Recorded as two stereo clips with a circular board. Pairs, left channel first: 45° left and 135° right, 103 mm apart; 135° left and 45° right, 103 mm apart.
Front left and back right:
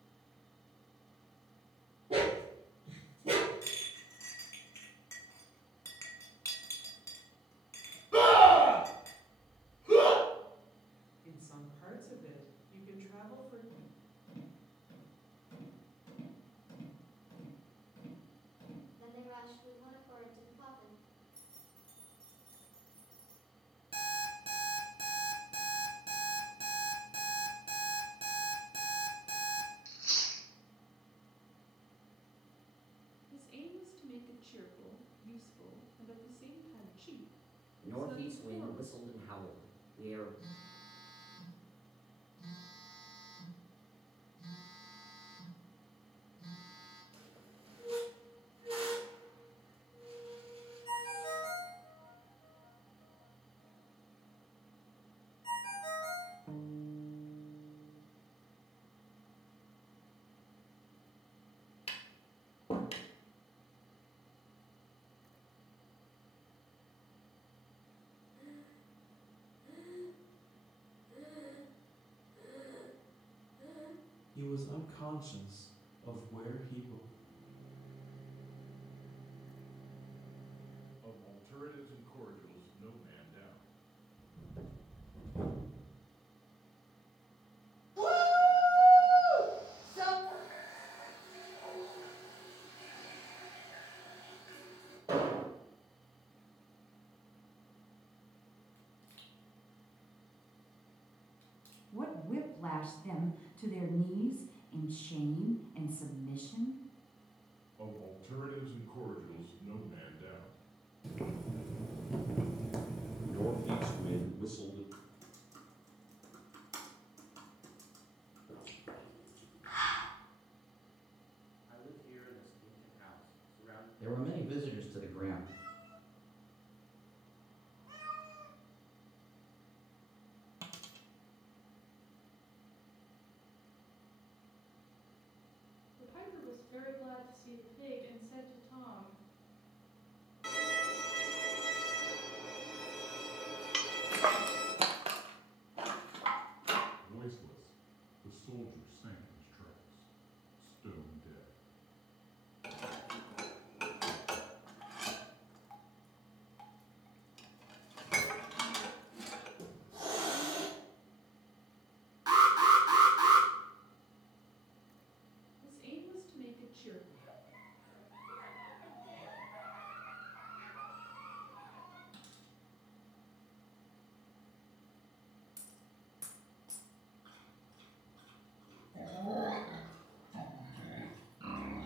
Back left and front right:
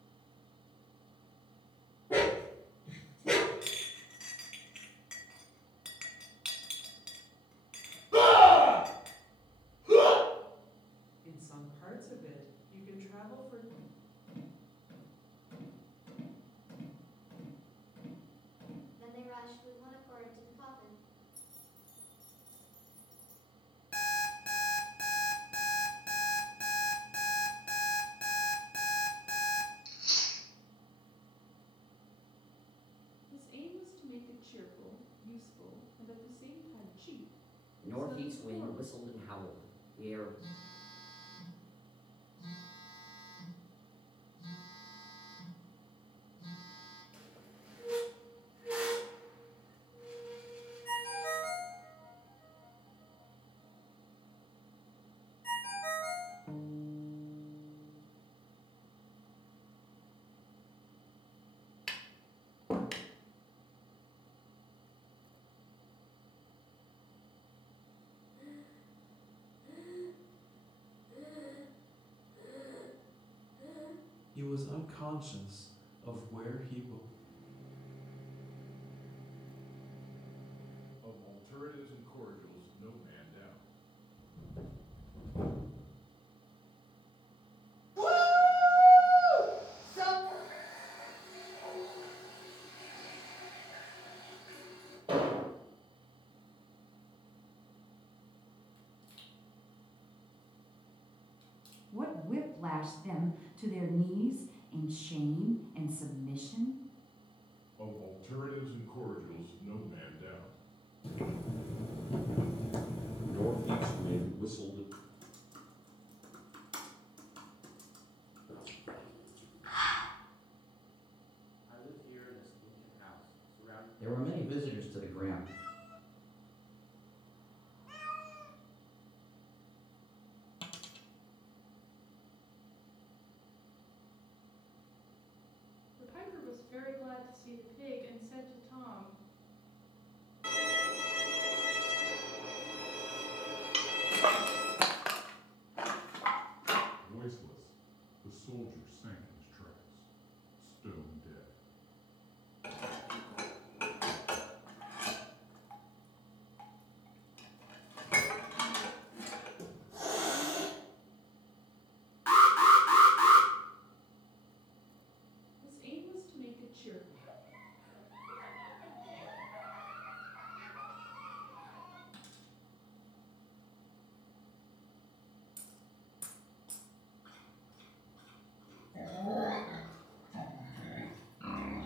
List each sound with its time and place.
2.1 s a dog barking: 155° right, 1.6 m; by 3.6 s 135° right, 0.8 m
3.6 s a clink: 30° left, 0.8 m
8.1 s a scream: 20° right, 1.5 m
11.2 s a woman speaking: 95° left, 1.6 m
13.7 s a rattle: 85° left, 1.6 m
19.0 s a woman speaking: 155° right, 2 m
21.3 s keys jangling: 120° left, 1.0 m
23.9 s an alarm clock: 150° right, 0.9 m
29.9 s chewing: 105° left, 1.4 m
33.3 s a woman speaking: 130° left, 1.3 m
37.8 s a man speaking: 105° right, 1.6 m
40.4 s a phone buzzing: 130° left, 1.4 m
47.1 s a squeak: 120° right, 0.9 m
50.9 s a ringtone: 70° left, 1.1 m
56.5 s a guitar: 165° right, 0.7 m
61.9 s tapping: 50° left, 0.8 m
68.3 s breathing: 135° left, 2 m
74.3 s a man speaking: 40° left, 1.4 m
77.1 s a microwave: 140° right, 1.3 m
81.0 s a man speaking: 165° left, 1.9 m
84.2 s breathing: 125° left, 2 m
88.0 s a shout: 170° right, 2.5 m
90.2 s a running tap: 100° left, 1.2 m
95.1 s an explosion: 85° right, 1.1 m
98.8 s a pop: 110° left, 2.5 m
101.9 s a woman speaking: 5° left, 1.0 m
107.8 s a man speaking: 165° left, 1.8 m
111.0 s boiling: 135° left, 0.9 m
113.2 s a man speaking: 135° left, 2.5 m
114.9 s typing on a keyboard: 80° right, 1.3 m
118.5 s a pop: 110° left, 2.5 m
121.7 s a man speaking: 105° left, 2.5 m
124.0 s a man speaking: 155° left, 1.2 m
125.5 s a cat meowing: 140° right, 0.6 m
130.6 s a dropped coin: 165° left, 0.5 m
136.0 s a woman speaking: 15° left, 1.2 m
140.4 s a violin: 45° right, 1.0 m
143.7 s footsteps: 40° right, 0.8 m; by 146.9 s 165° right, 1.8 m
147.0 s a man speaking: 75° right, 1.9 m
152.6 s dishes clattering: 135° left, 0.7 m
159.6 s a hiss: 100° right, 1.2 m
162.3 s an alarm: 165° right, 1.2 m
165.6 s a woman speaking: 25° right, 1.3 m
167.1 s a giggle: 25° left, 0.8 m
172.1 s a dropped coin: 165° right, 1.3 m
175.6 s a dropped coin: 80° right, 0.8 m
177.2 s chewing: 175° right, 1.4 m